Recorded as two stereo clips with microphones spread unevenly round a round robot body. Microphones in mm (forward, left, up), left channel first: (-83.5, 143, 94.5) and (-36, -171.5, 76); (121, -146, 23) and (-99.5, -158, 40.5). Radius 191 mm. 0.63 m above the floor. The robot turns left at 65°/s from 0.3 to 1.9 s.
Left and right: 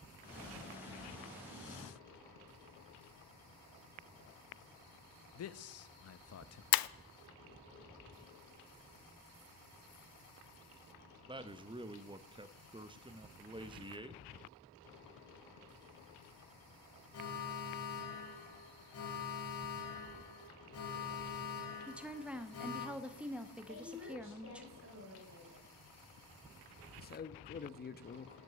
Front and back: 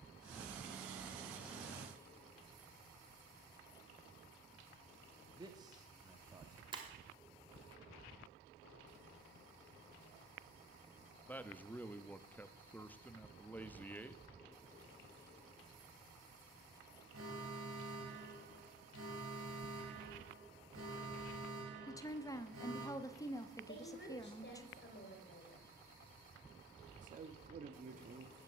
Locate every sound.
5.3 s a man speaking: 110° left, 0.6 m
6.7 s breaking glass: 110° left, 0.5 m
11.3 s a man speaking: 50° right, 0.7 m
17.1 s an alarm: 140° left, 3.5 m
21.9 s a woman speaking: 10° right, 0.9 m
23.7 s a woman speaking: 30° right, 2.5 m
27.0 s a man speaking: 145° left, 0.7 m